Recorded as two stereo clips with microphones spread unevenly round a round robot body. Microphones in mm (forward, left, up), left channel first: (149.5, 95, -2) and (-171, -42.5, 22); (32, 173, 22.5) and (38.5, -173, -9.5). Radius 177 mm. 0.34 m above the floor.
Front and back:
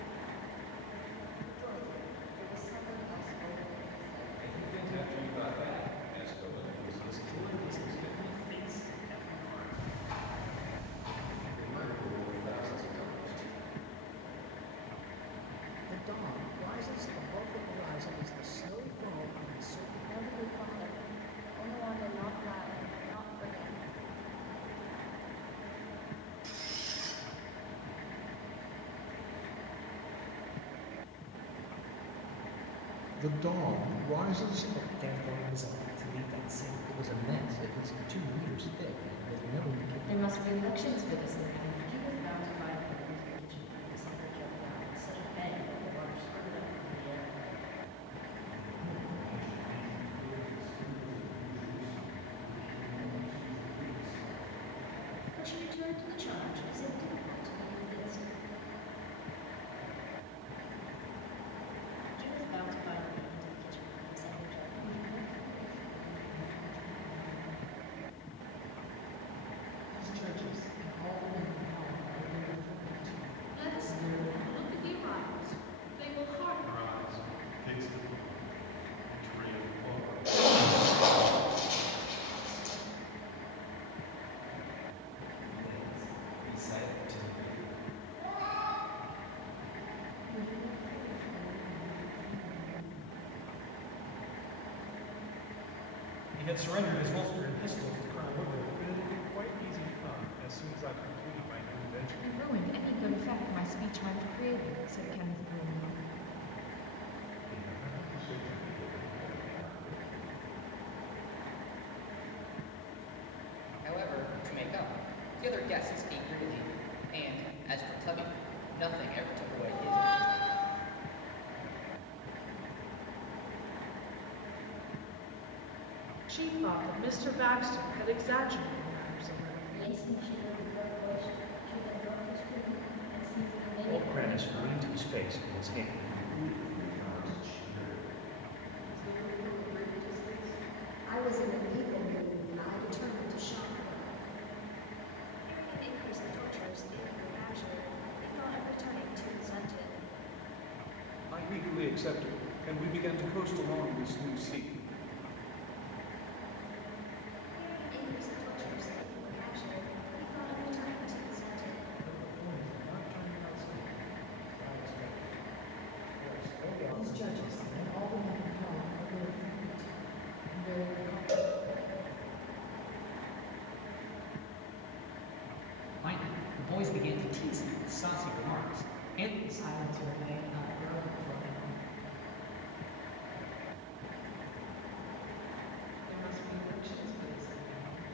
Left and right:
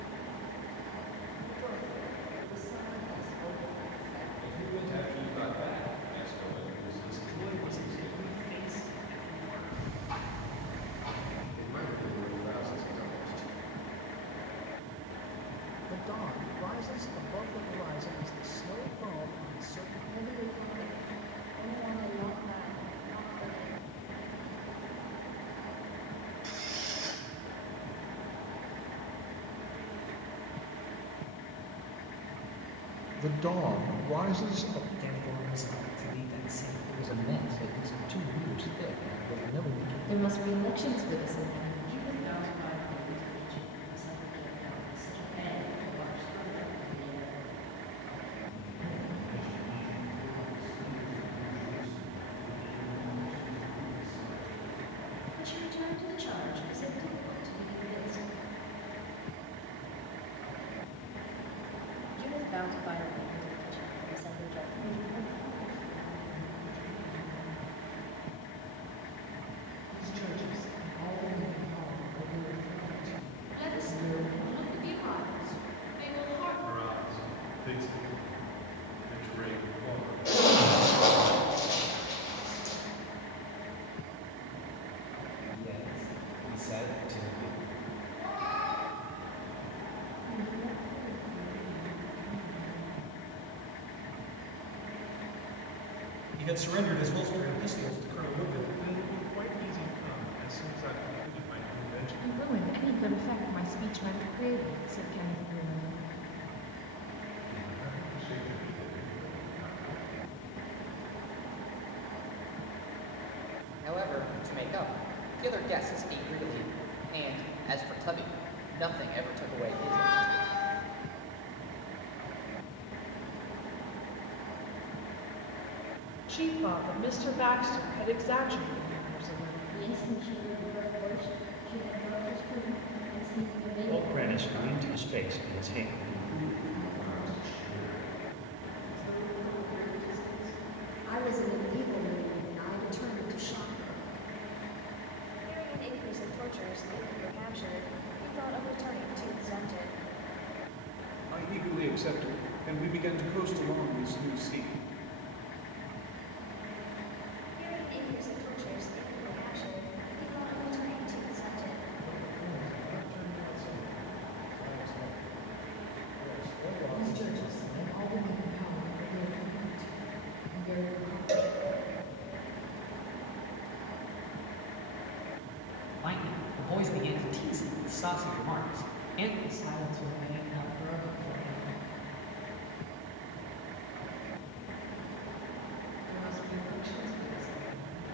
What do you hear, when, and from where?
1.5 s a woman speaking: 175° right, 2.5 m
4.4 s a man speaking: 140° left, 3.5 m
7.3 s a man speaking: 75° left, 2.5 m
9.7 s ticking: 60° left, 5 m
11.6 s a man speaking: 140° left, 3 m
15.9 s a man speaking: 170° left, 0.9 m
20.1 s a woman speaking: 55° right, 1.2 m
26.4 s a squeak: 120° right, 1.8 m
33.2 s a man speaking: 165° right, 0.9 m
34.9 s a man speaking: 135° left, 1.6 m
36.9 s a man speaking: 160° left, 1.1 m
40.1 s a woman speaking: 20° left, 3.5 m
41.8 s a woman speaking: 165° left, 3.5 m
48.5 s a man speaking: 170° left, 4 m
55.4 s a woman speaking: 85° left, 3.5 m
62.1 s a woman speaking: 5° left, 1.8 m
64.8 s a woman speaking: 30° left, 1.9 m
69.9 s a woman speaking: 165° left, 3 m
73.5 s a woman speaking: 75° left, 3.5 m
76.7 s a man speaking: 40° left, 4.5 m
80.2 s a zipper: 35° left, 4.5 m
85.5 s a man speaking: 15° left, 1.4 m
88.2 s a cat meowing: 140° left, 1.5 m
90.3 s a woman speaking: 175° right, 2 m
96.4 s a man speaking: 65° right, 1.8 m
98.8 s a man speaking: 90° left, 1.5 m
102.2 s a woman speaking: 40° left, 1.3 m
107.4 s a man speaking: 95° left, 1.7 m
113.8 s a man speaking: 20° right, 1.3 m
119.7 s a squeak: 95° left, 1.1 m
126.3 s a woman speaking: 160° left, 1.0 m
129.7 s a woman speaking: 20° left, 3 m
133.9 s a man speaking: 85° right, 1.0 m
135.9 s a man speaking: 160° right, 4.5 m
138.9 s a woman speaking: 75° left, 4 m
141.1 s a woman speaking: 55° left, 4 m
145.5 s a woman speaking: straight ahead, 1.9 m
151.3 s a man speaking: 60° right, 1.0 m
157.6 s a woman speaking: 80° left, 3.5 m
162.1 s a man speaking: 45° left, 1.3 m
166.9 s a woman speaking: 85° left, 1.5 m
171.3 s a cowbell: 115° right, 2.5 m
176.0 s a man speaking: 80° left, 1.9 m
179.4 s a woman speaking: 160° left, 3.5 m
186.1 s a woman speaking: 140° right, 3 m